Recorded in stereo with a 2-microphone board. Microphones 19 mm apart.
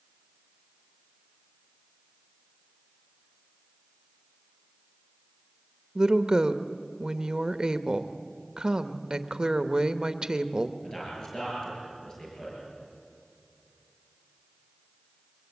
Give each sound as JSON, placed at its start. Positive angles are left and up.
{"t": 6.0, "sound": "a woman speaking", "side_deg": -40, "distance_m": 0.9}
{"t": 10.8, "sound": "a man speaking", "side_deg": 40, "distance_m": 7.5}